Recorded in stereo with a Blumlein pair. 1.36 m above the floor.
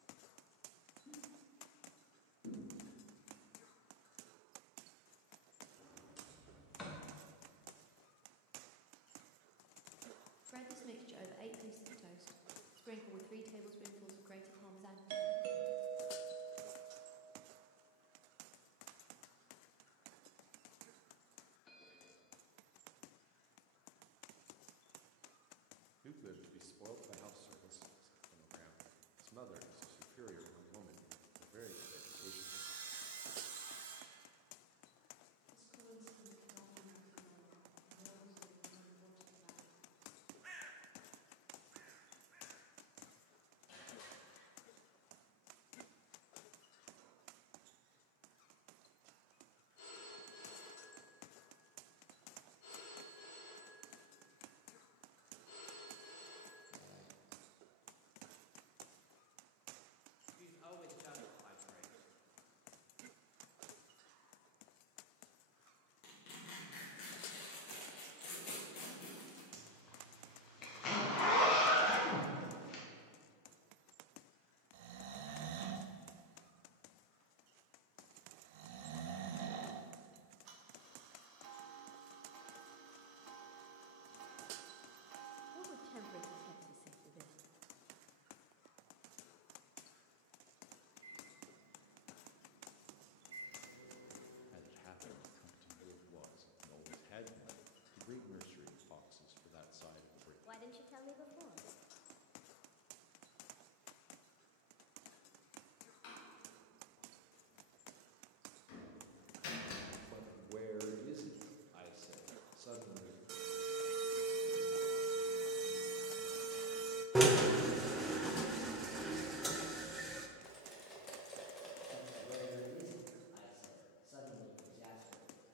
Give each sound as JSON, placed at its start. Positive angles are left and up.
{"t": 1.1, "sound": "a giggle", "azimuth_deg": 15, "distance_m": 2.0}
{"t": 2.4, "sound": "a thud", "azimuth_deg": 50, "distance_m": 2.0}
{"t": 5.8, "sound": "a sliding door", "azimuth_deg": 15, "distance_m": 1.4}
{"t": 10.5, "sound": "a woman speaking", "azimuth_deg": -5, "distance_m": 1.2}
{"t": 15.1, "sound": "a doorbell", "azimuth_deg": -50, "distance_m": 0.9}
{"t": 21.6, "sound": "a bell", "azimuth_deg": 25, "distance_m": 0.9}
{"t": 26.0, "sound": "a man speaking", "azimuth_deg": -30, "distance_m": 0.8}
{"t": 31.6, "sound": "sawing", "azimuth_deg": -65, "distance_m": 0.8}
{"t": 35.5, "sound": "a woman speaking", "azimuth_deg": 15, "distance_m": 2.5}
{"t": 40.4, "sound": "a bird", "azimuth_deg": -15, "distance_m": 0.9}
{"t": 43.7, "sound": "crushing", "azimuth_deg": 40, "distance_m": 1.8}
{"t": 49.8, "sound": "a phone ringing", "azimuth_deg": 50, "distance_m": 2.0}
{"t": 56.7, "sound": "a squeak", "azimuth_deg": 45, "distance_m": 0.8}
{"t": 60.4, "sound": "a woman speaking", "azimuth_deg": 10, "distance_m": 1.5}
{"t": 66.0, "sound": "tearing paper", "azimuth_deg": 40, "distance_m": 2.0}
{"t": 69.5, "sound": "a zipper", "azimuth_deg": 30, "distance_m": 1.6}
{"t": 74.7, "sound": "snoring", "azimuth_deg": -50, "distance_m": 0.6}
{"t": 80.1, "sound": "ticking", "azimuth_deg": -40, "distance_m": 1.1}
{"t": 85.5, "sound": "a woman speaking", "azimuth_deg": -10, "distance_m": 0.7}
{"t": 91.0, "sound": "a microwave", "azimuth_deg": -65, "distance_m": 1.2}
{"t": 94.5, "sound": "a man speaking", "azimuth_deg": 45, "distance_m": 0.5}
{"t": 100.5, "sound": "a woman speaking", "azimuth_deg": 30, "distance_m": 0.6}
{"t": 106.0, "sound": "a door slam", "azimuth_deg": 45, "distance_m": 1.2}
{"t": 110.1, "sound": "a man speaking", "azimuth_deg": -40, "distance_m": 1.1}
{"t": 113.3, "sound": "an alarm", "azimuth_deg": -35, "distance_m": 0.6}
{"t": 117.2, "sound": "a drill", "azimuth_deg": -5, "distance_m": 0.8}
{"t": 120.4, "sound": "cutlery clinking", "azimuth_deg": 15, "distance_m": 1.3}
{"t": 121.9, "sound": "a man speaking", "azimuth_deg": 25, "distance_m": 1.7}